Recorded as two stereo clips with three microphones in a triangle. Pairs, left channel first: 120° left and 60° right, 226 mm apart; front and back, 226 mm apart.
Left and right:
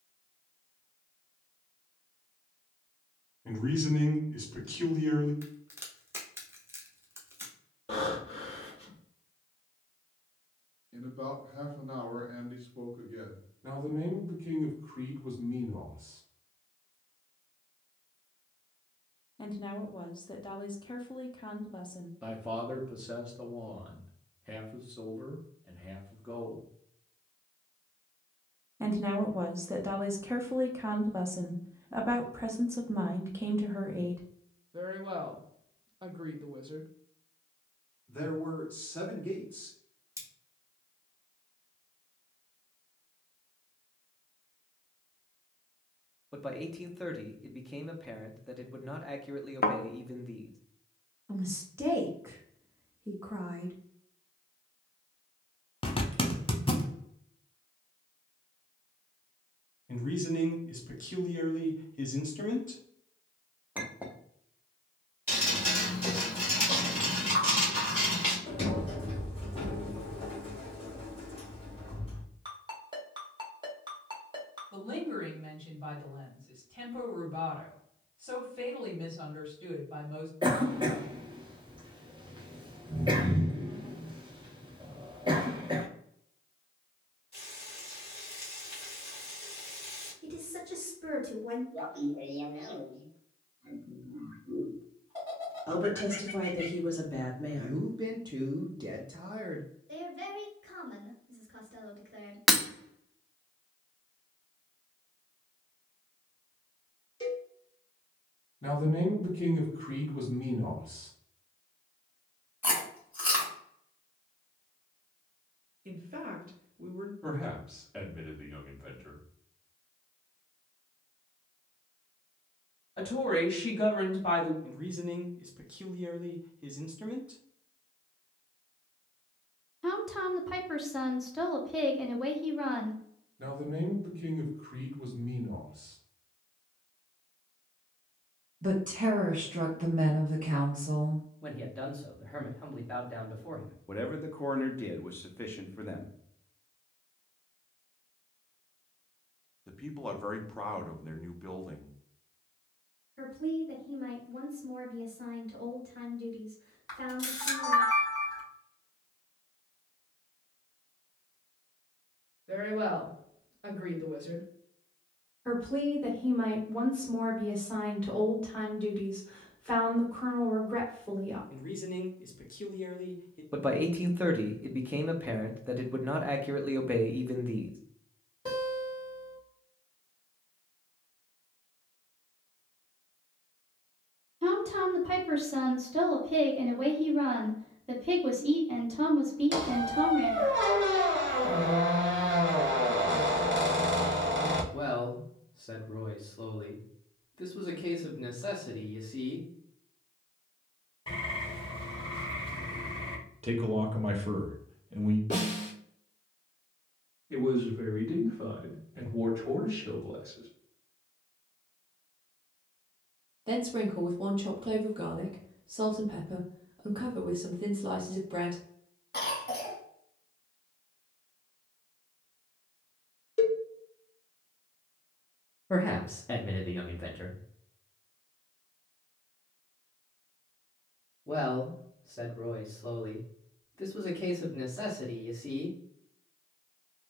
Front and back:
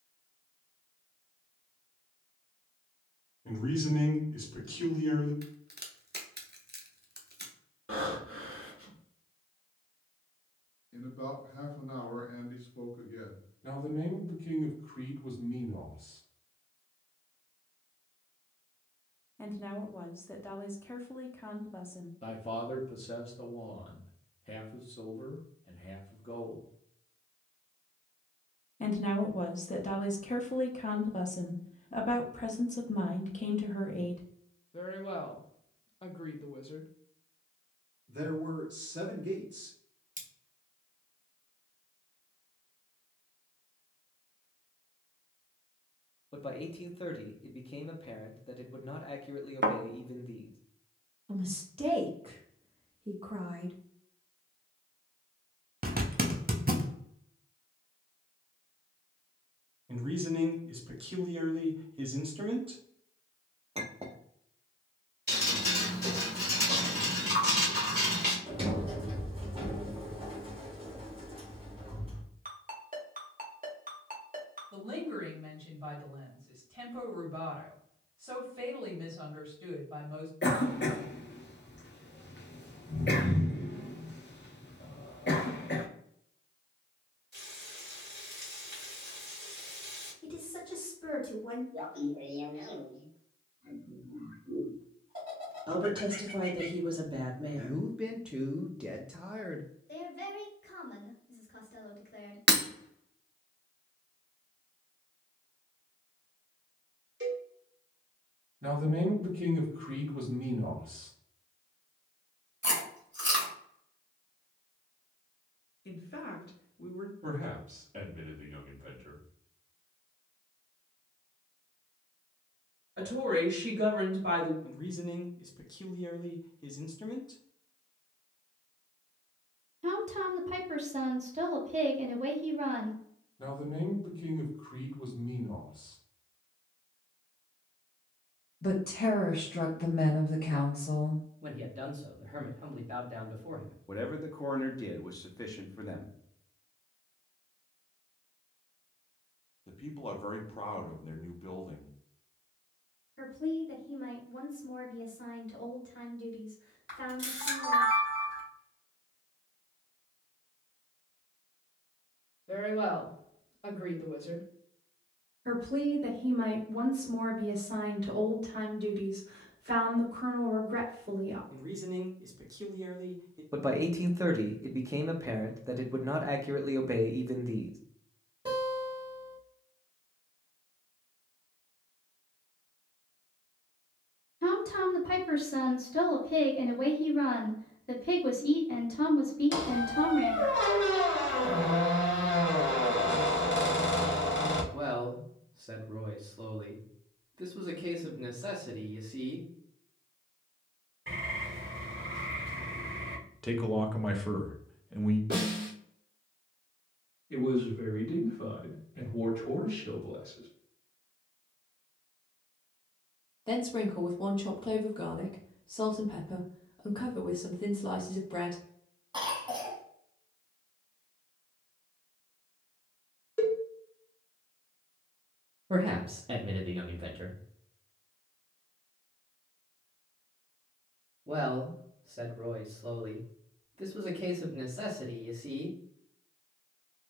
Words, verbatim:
And reasoning is peculiarly In about half an hour, Andy spoke again. Now the name of the king of Crete was Minos. And now it was that Dolly's carefully conned lesson. Thy father possessed a wand, half of silver and half of gold. And now it was that Dolly's carefully conned lesson about presence of mind came to her aid. Very well, agreed the wizard. There were seven gates. But by eighteen thirty, it became apparent that it would not accurately obey even these. A mistake, he cried. And reasoning is peculiarly his instrument? The lingering mentioned by the lens is tempo rubato, so fatally misunderstood by most people. It is such a spur to one. Albert testified that he was a bad man. You've been too dead tired. They are very common, Missus Costello declared. Now the name of the king of Crete was Minos. In fact, we were... Perhaps, admitted the young inventor. Attore, she governed by the... And reasoning is peculiarly his instrument? How Tom the Piper's son stole a pig and away he run. Now the name of the king of Crete was Minos. But terror struck the men of the council. When he had done so, the hermit humbly bowed down before him. Whatever the coroner did was sufficient for them. The people are very proud of their new building. Her plea that he might once more be assigned to old-time duties found the Very well, agreed the wizard. Her plea that he might once more be assigned to old-time duties found the colonel regretfully up. And reasoning is peculiarly... But by eighteen thirty, it became apparent that it would not accurately obey even these. How Tom the Piper's son stole a pig and away he run. The pig was eat and Tom was beat and Tom ran. Well, said Roy slowly, this was a case of necessity, you see. Take a lock of my fur, and we... It was very dignified, and wore tortoiseshell glasses. Then sprinkle with one chopped clove of garlic, salt and pepper, and cover with some thin slices of bread. Perhaps, admitted the young inventor. Well, said Roy slowly, this was a case of necessity, you see.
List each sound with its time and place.
3.5 s a man speaking: 35° left, 1.2 m
5.4 s a crack: 140° right, 0.7 m
7.9 s breathing: straight behind, 1.2 m
10.9 s a man speaking: 5° right, 1.0 m
13.6 s a man speaking: 15° left, 1.4 m
19.4 s a woman speaking: 70° left, 0.6 m
22.2 s a man speaking: 20° left, 0.7 m
28.8 s a woman speaking: 10° left, 0.7 m
34.7 s a woman speaking: 20° right, 0.6 m
38.1 s a man speaking: 160° right, 1.6 m
40.2 s cutlery clinking: 130° right, 0.6 m
46.3 s a man speaking: 30° left, 0.7 m
49.6 s a thud: 155° left, 0.6 m
51.3 s a woman speaking: 130° right, 0.9 m
55.8 s a zipper: 170° left, 0.6 m
59.9 s a man speaking: 135° left, 1.0 m
63.8 s a clink: 135° right, 0.6 m
65.3 s dripping: 140° right, 1.8 m
68.5 s a sliding door: 150° left, 1.1 m
72.5 s a ringtone: 130° right, 1.0 m
74.7 s a woman speaking: 120° right, 1.7 m
80.4 s a cough: 5° left, 1.0 m
87.3 s frying: 175° left, 2.0 m
90.2 s a woman speaking: 60° right, 1.5 m
91.7 s laughter: 135° right, 1.8 m
95.7 s a woman speaking: straight behind, 1.1 m
97.5 s a man speaking: 100° right, 0.6 m
99.9 s a woman speaking: 35° right, 1.5 m
102.5 s breaking glass: 150° right, 0.6 m
107.2 s a cowbell: 175° right, 1.7 m
108.6 s a man speaking: 160° left, 1.6 m
112.6 s chewing: 140° right, 1.4 m
115.8 s a woman speaking: 20° right, 1.1 m
117.2 s a man speaking: 145° right, 1.5 m
123.0 s a woman speaking: straight behind, 2.0 m
124.6 s a man speaking: 15° left, 0.6 m
129.8 s a woman speaking: 150° right, 0.6 m
133.4 s a man speaking: 60° right, 1.3 m
138.6 s a woman speaking: 20° right, 0.8 m
141.4 s a man speaking: 160° right, 1.1 m
143.9 s a man speaking: 50° left, 0.6 m
149.7 s a man speaking: 35° left, 0.6 m
153.2 s a woman speaking: 25° right, 1.3 m
156.9 s a camera shutter: 170° right, 1.9 m
162.5 s a woman speaking: 55° right, 1.4 m
165.4 s a woman speaking: 155° right, 1.9 m
171.5 s a man speaking: 115° left, 0.7 m
173.5 s a man speaking: 125° right, 0.5 m
178.4 s a guitar: 120° right, 1.7 m
184.4 s a woman speaking: 10° right, 1.2 m
189.5 s a squeak: 30° right, 0.8 m
194.7 s a man speaking: 145° left, 0.8 m
201.1 s a bird: 175° right, 1.5 m
203.4 s a man speaking: 90° right, 0.7 m
205.3 s a snare drum: 165° left, 1.8 m
207.3 s a man speaking: 15° left, 1.6 m
213.5 s a woman speaking: 30° right, 1.0 m
219.1 s a cough: 120° left, 1.1 m
223.4 s a cowbell: 75° left, 0.6 m
225.7 s a man speaking: 175° right, 0.6 m
231.3 s a man speaking: straight behind, 1.1 m